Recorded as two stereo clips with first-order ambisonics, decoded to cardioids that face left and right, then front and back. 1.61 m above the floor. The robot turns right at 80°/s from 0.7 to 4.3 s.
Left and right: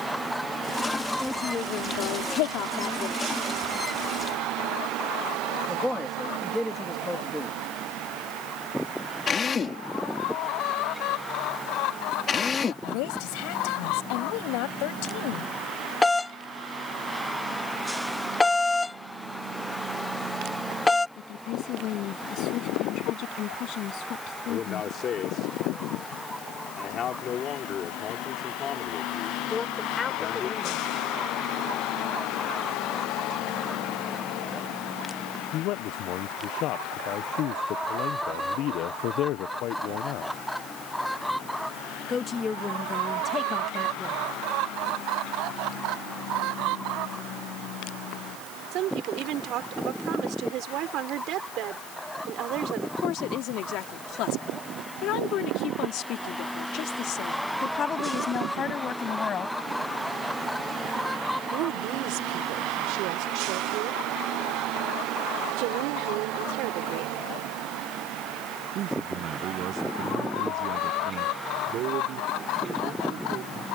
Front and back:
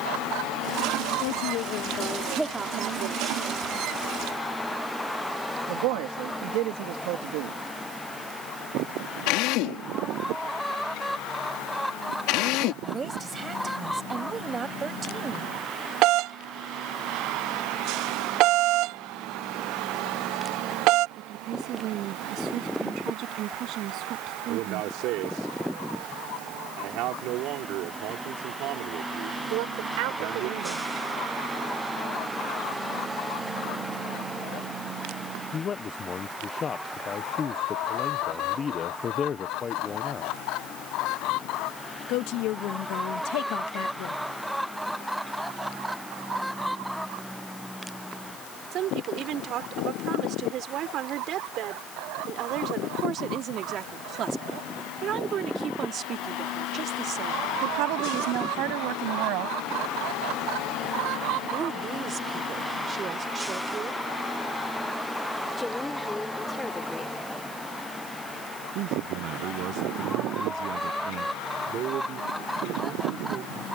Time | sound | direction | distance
1.2 | a woman speaking | straight ahead | ?
5.7 | a man speaking | 175° left | ?
9.3 | a drill | 20° left | ?
12.8 | a woman speaking | 105° left | ?
16.0 | a doorbell | 170° left | ?
21.2 | a woman speaking | 135° left | ?
24.5 | a man speaking | 150° left | ?
29.5 | a woman speaking | 160° left | ?
35.5 | a man speaking | 60° left | ?
42.1 | a woman speaking | 20° left | ?
48.7 | a woman speaking | 130° right | ?
53.0 | a woman speaking | 125° left | ?
57.6 | a woman speaking | 155° left | ?
61.5 | a woman speaking | 115° right | ?
65.6 | a woman speaking | 80° right | ?
68.8 | a man speaking | 140° right | ?
71.7 | a man speaking | 135° right | ?